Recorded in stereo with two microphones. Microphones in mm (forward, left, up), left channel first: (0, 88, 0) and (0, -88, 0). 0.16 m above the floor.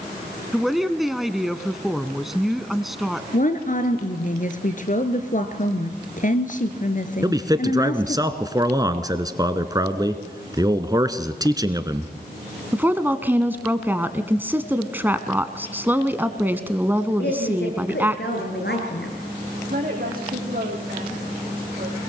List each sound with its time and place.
0.5 s a woman speaking: centre (ahead or behind), 1.1 m
3.3 s a woman speaking: 50° left (ahead or behind), 2 m
7.2 s a man speaking: 20° right (ahead or behind), 1.4 m
12.7 s a woman speaking: 10° right (ahead or behind), 1.3 m
17.2 s a woman speaking: 75° left (ahead or behind), 9.5 m
19.7 s a woman speaking: 55° right (ahead or behind), 8 m